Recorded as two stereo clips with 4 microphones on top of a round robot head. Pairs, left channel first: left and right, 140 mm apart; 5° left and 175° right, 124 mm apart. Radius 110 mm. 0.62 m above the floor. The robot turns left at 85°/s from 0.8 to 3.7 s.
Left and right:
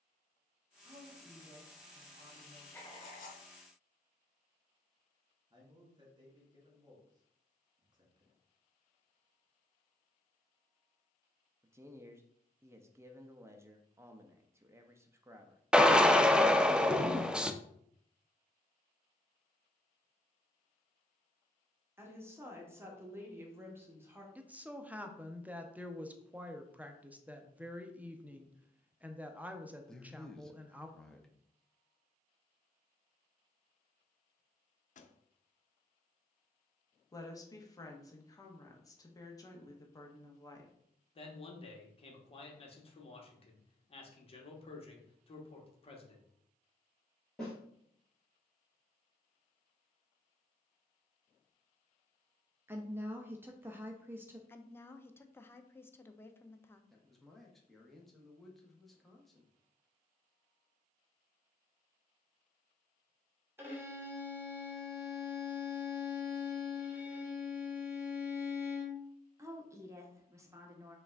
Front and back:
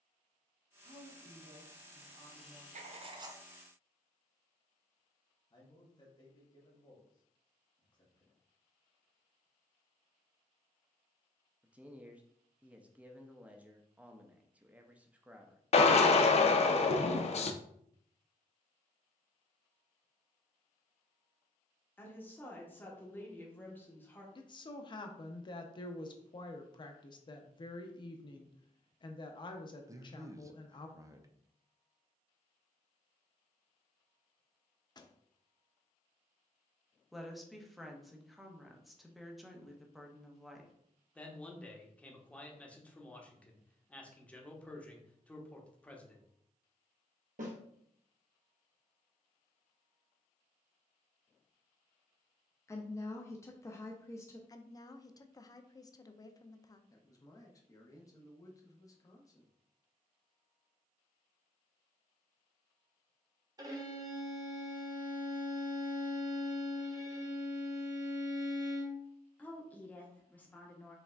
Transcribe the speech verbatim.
Honestly, yes, and family helps. I hope that daily table walks. Accepted. For ten years, he has given the Ledger Almanac to every subscriber. At his side sat the lady of Remsen's heart. It so happened that there was choir practice that very evening, and that I was at the There it is, chapel and he out. cried. Let us be friends and comrades to bear jointly the burden of life. Then one day came a quiet message from Washington asking General Pershing to report to the president. And now he took the high priesthood. And now he took the high priesthood away from Matthias. That was my experience in the woods of Wisconsin. Oh, Edith, responded Nora.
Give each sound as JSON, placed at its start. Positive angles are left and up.
{"t": 0.8, "sound": "a woman speaking", "azimuth_deg": -120, "distance_m": 1.7}
{"t": 2.7, "sound": "writing", "azimuth_deg": 170, "distance_m": 0.6}
{"t": 5.5, "sound": "a man speaking", "azimuth_deg": -40, "distance_m": 2.0}
{"t": 11.6, "sound": "a man speaking", "azimuth_deg": -115, "distance_m": 0.5}
{"t": 15.7, "sound": "a drill", "azimuth_deg": -5, "distance_m": 0.5}
{"t": 22.0, "sound": "a woman speaking", "azimuth_deg": -45, "distance_m": 1.2}
{"t": 24.4, "sound": "a woman speaking", "azimuth_deg": -15, "distance_m": 0.7}
{"t": 29.9, "sound": "a man speaking", "azimuth_deg": 170, "distance_m": 0.6}
{"t": 35.0, "sound": "a pop", "azimuth_deg": 60, "distance_m": 0.6}
{"t": 37.1, "sound": "a woman speaking", "azimuth_deg": 95, "distance_m": 0.9}
{"t": 41.1, "sound": "a man speaking", "azimuth_deg": 80, "distance_m": 1.2}
{"t": 47.4, "sound": "a snare drum", "azimuth_deg": 180, "distance_m": 2.5}
{"t": 52.7, "sound": "a woman speaking", "azimuth_deg": -30, "distance_m": 0.6}
{"t": 54.5, "sound": "a woman speaking", "azimuth_deg": 30, "distance_m": 0.6}
{"t": 56.9, "sound": "a man speaking", "azimuth_deg": 5, "distance_m": 0.9}
{"t": 63.6, "sound": "a violin", "azimuth_deg": -150, "distance_m": 1.3}
{"t": 69.4, "sound": "a woman speaking", "azimuth_deg": -55, "distance_m": 1.1}